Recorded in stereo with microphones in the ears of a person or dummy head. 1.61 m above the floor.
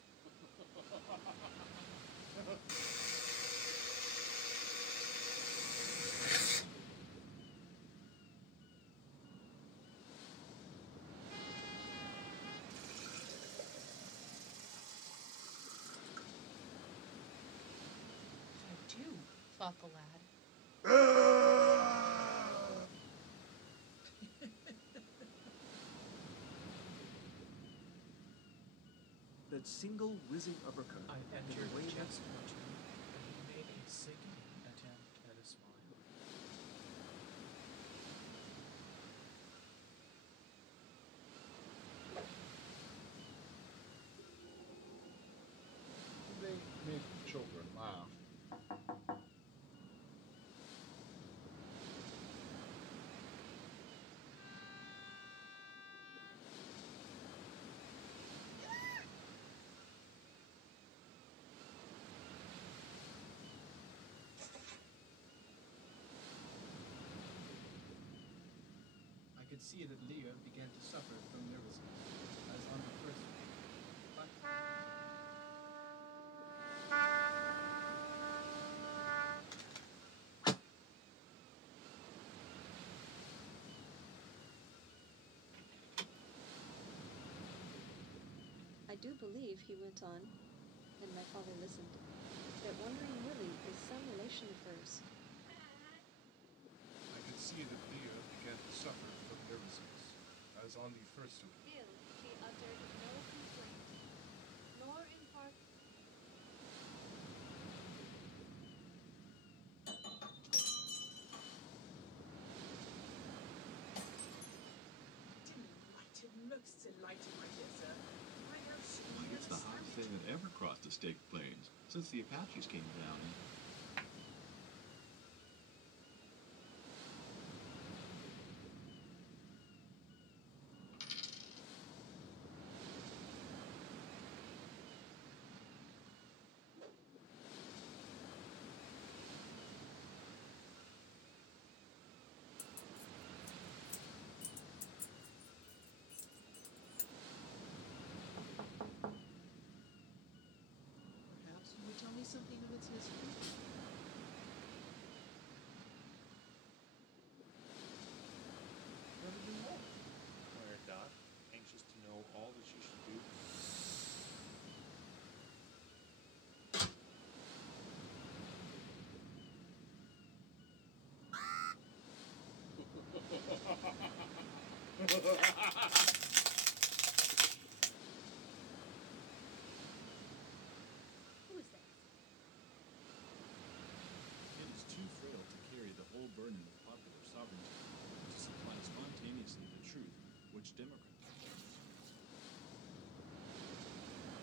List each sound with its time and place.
0.2 s laughter: 65° right (ahead or behind), 1.0 m
2.7 s a buzzer: 55° left (ahead or behind), 1.0 m
11.3 s a trumpet: 55° left (ahead or behind), 1.1 m
12.7 s a running tap: 60° right (ahead or behind), 1.6 m
18.5 s a woman speaking: 5° right (ahead or behind), 0.9 m
20.8 s a shout: 85° right, 0.7 m
24.0 s a giggle: 20° left (ahead or behind), 0.5 m
29.5 s a man speaking: 85° left, 0.6 m
31.1 s a woman speaking: 65° right (ahead or behind), 1.5 m
42.1 s a whoosh: 10° right (ahead or behind), 0.6 m
44.2 s breathing: 65° left (ahead or behind), 1.6 m
46.3 s a man speaking: 5° right (ahead or behind), 0.7 m
48.5 s knocking: 40° left (ahead or behind), 1.0 m
54.3 s a violin: 65° left (ahead or behind), 1.1 m
58.6 s a baby crying: 65° right (ahead or behind), 1.2 m
64.4 s tearing paper: 65° right (ahead or behind), 0.9 m
69.4 s a man speaking: 80° right, 1.5 m
74.4 s a trumpet: 50° right (ahead or behind), 1.4 m
76.9 s a trumpet: 55° right (ahead or behind), 1.5 m
79.5 s a rattle: 25° left (ahead or behind), 0.5 m
85.5 s a door slam: 65° right (ahead or behind), 1.5 m
88.9 s a woman speaking: 30° right (ahead or behind), 0.8 m
95.4 s a squeak: 45° right (ahead or behind), 1.4 m
97.1 s a man speaking: 65° right (ahead or behind), 1.6 m
101.7 s a woman speaking: 70° right (ahead or behind), 1.4 m
109.9 s breaking glass: 55° left (ahead or behind), 1.7 m
115.5 s a woman speaking: 75° left (ahead or behind), 1.5 m
119.1 s a man speaking: 60° right (ahead or behind), 1.7 m
124.0 s a clap: 60° right (ahead or behind), 0.9 m
130.9 s a dropped coin: 45° left (ahead or behind), 1.9 m
136.7 s a whoosh: 75° right (ahead or behind), 1.6 m
142.6 s keys jangling: 55° left (ahead or behind), 1.4 m
148.4 s knocking: 55° right (ahead or behind), 1.2 m
151.3 s a woman speaking: 65° left (ahead or behind), 1.2 m
153.4 s a snare drum: 85° left, 1.5 m
159.2 s a man speaking: 40° right (ahead or behind), 1.2 m
163.3 s a hiss: 80° right, 1.2 m
166.7 s a door slam: 70° left (ahead or behind), 1.7 m
171.3 s an alarm: 50° right (ahead or behind), 1.1 m
172.8 s laughter: 55° left (ahead or behind), 1.0 m
175.1 s a crack: 30° right (ahead or behind), 0.6 m
181.5 s a woman speaking: 10° left (ahead or behind), 0.5 m
184.6 s a man speaking: 80° right, 0.6 m
191.2 s tearing paper: 70° right (ahead or behind), 1.1 m